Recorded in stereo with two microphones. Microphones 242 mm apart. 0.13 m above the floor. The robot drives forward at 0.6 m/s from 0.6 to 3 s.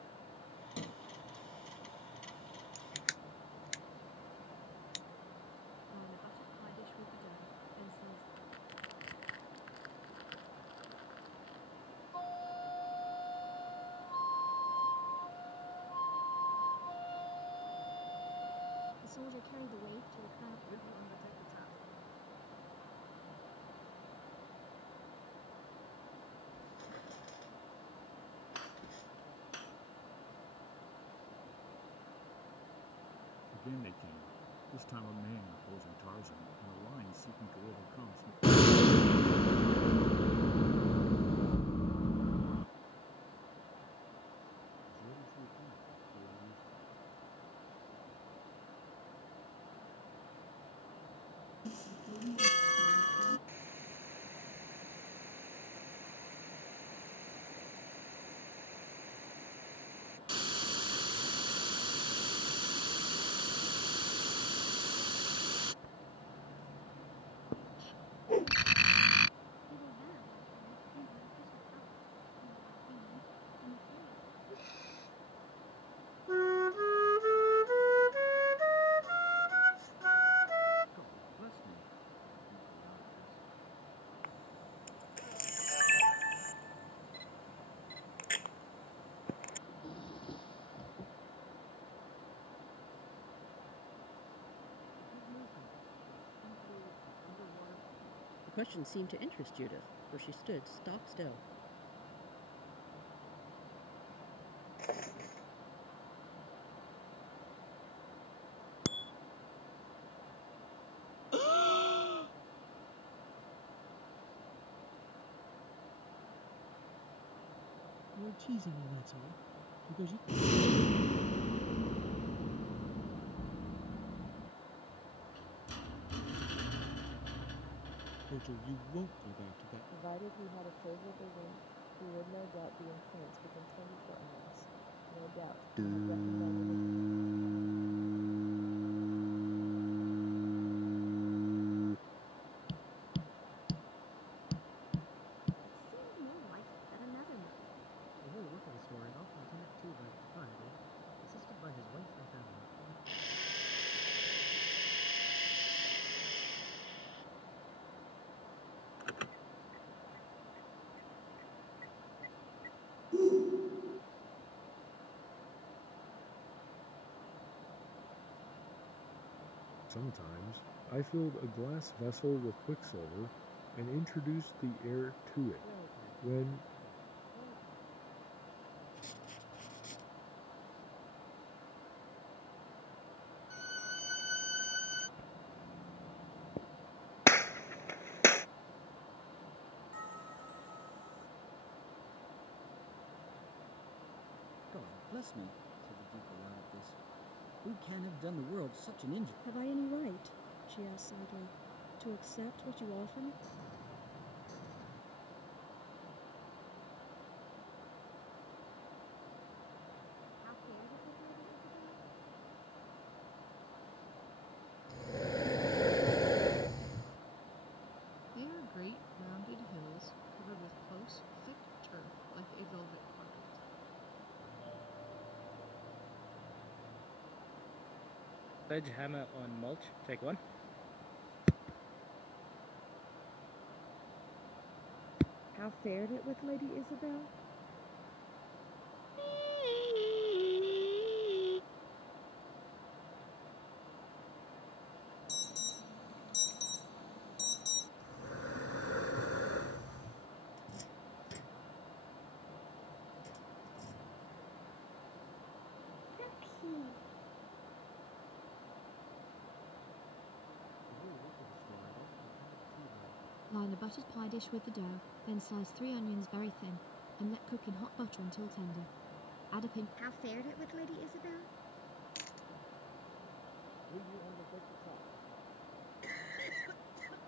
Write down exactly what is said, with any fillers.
The soldier carried the waif to the curb over on the tabletop. Again they came, this time a man opposing Tarzan, and a lion seeking to overcome Smith. Underwater. The question seemed to interest Judith, for she stood stock still. You're teasing me, that's all. Because you... Rachel, you won't go back to that. Provided he had a favorable wind, he would no doubt be in France within twenty-four hours. No doubt he had recommended it. It seemed more likely that another motive. The whole look of the story, often attended to by the proprietor, assisted by his wife and family. Sometimes I filled a glass vessel with quicksilver and introduced the air to it. When God bless me, said the Duke aloud at this. Who can have done the world such an injury? Have I any right, she asked sadly, to accept what you offer me? How fares it with Lady Isabel? They are great, rounded hills covered with close, thick turf like a velvet carpet. Sledgehammer on mulch. Take one. How fared it with Lady Isabel? Pepsi. The whole look of the story, often attended to by the... Line a buttered pie dish with the dough, then slice three onions very thin, and let cook in hot butter until tender. Add a pinch... How fared it with Lady Isabel? Will you undertake the task?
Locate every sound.
0.8 s a sliding door: 55° left (ahead or behind)
2.8 s crushing: 50° left (ahead or behind); by 5.0 s 55° left (ahead or behind)
5.9 s a woman speaking: 70° left (ahead or behind)
8.4 s crushing: 65° left (ahead or behind)
12.1 s a flute: 20° left (ahead or behind)
19.0 s a woman speaking: 15° left (ahead or behind)
20.7 s a man speaking: 80° left
26.5 s a squeak: 50° left (ahead or behind)
28.6 s a gunshot: 70° left (ahead or behind)
33.5 s a man speaking: 10° left (ahead or behind)
38.4 s a whoosh: 25° left (ahead or behind)
44.9 s a man speaking: 75° left (ahead or behind)
51.6 s a chime: 35° left (ahead or behind)
53.5 s a hiss: 10° right (ahead or behind)
60.3 s a hiss: 20° right (ahead or behind)
65.8 s writing: 80° left
68.3 s a whoosh: 30° left (ahead or behind)
69.7 s a woman speaking: 65° left (ahead or behind)
74.5 s breathing: 40° left (ahead or behind)
76.3 s a flute: 15° right (ahead or behind)
81.0 s a man speaking: 75° left (ahead or behind)
84.2 s a camera shutter: 35° left (ahead or behind)
89.7 s a drawer: 20° left (ahead or behind)
95.0 s a man speaking: 65° left (ahead or behind)
98.5 s a woman speaking: 60° left (ahead or behind)
104.8 s a drawer: 40° left (ahead or behind)
108.8 s a bicycle bell: 65° left (ahead or behind)
111.3 s a gasp: 65° left (ahead or behind)
118.2 s a man speaking: 25° right (ahead or behind)
120.3 s a whoosh: 30° left (ahead or behind)
124.9 s a rattle: 75° left (ahead or behind)
128.3 s a woman speaking: 35° left (ahead or behind)
129.9 s a woman speaking: 25° left (ahead or behind)
135.8 s singing: 15° right (ahead or behind)
142.7 s tapping: 20° left (ahead or behind)
145.6 s a woman speaking: 75° left (ahead or behind)
148.2 s a man speaking: 15° left (ahead or behind)
153.1 s a drill: 60° left (ahead or behind)
159.0 s an alarm: 75° left (ahead or behind)
163.1 s a shout: 15° right (ahead or behind)
169.9 s a man speaking: 10° left (ahead or behind)
175.6 s a man speaking: 40° left (ahead or behind)
178.9 s writing: 30° left (ahead or behind)
183.5 s a violin: 55° left (ahead or behind)
185.2 s writing: 40° left (ahead or behind)
187.3 s a gunshot: 10° left (ahead or behind)
189.9 s a bell: 75° left (ahead or behind)
194.7 s a man speaking: 20° right (ahead or behind)
199.4 s a woman speaking: 30° left (ahead or behind)
203.4 s an explosion: 70° left (ahead or behind)
210.4 s a woman speaking: 60° left (ahead or behind)
214.9 s breathing: 15° left (ahead or behind)
218.3 s a woman speaking: 20° left (ahead or behind)
224.4 s a doorbell: 30° left (ahead or behind)
228.7 s hammering: 5° right (ahead or behind)
235.5 s a woman speaking: 10° left (ahead or behind)
239.2 s singing: 30° left (ahead or behind)
245.3 s an alarm: 45° left (ahead or behind)
248.0 s breathing: 75° left (ahead or behind)
250.6 s a cupboard door: 50° left (ahead or behind)
256.0 s a child speaking: 25° left (ahead or behind)
260.9 s a man speaking: 75° left (ahead or behind)
263.5 s a woman speaking: 20° left (ahead or behind)
270.0 s a woman speaking: 50° left (ahead or behind)
272.1 s chewing: 40° left (ahead or behind)
273.9 s a man speaking: 30° left (ahead or behind)
276.0 s a cough: 45° left (ahead or behind)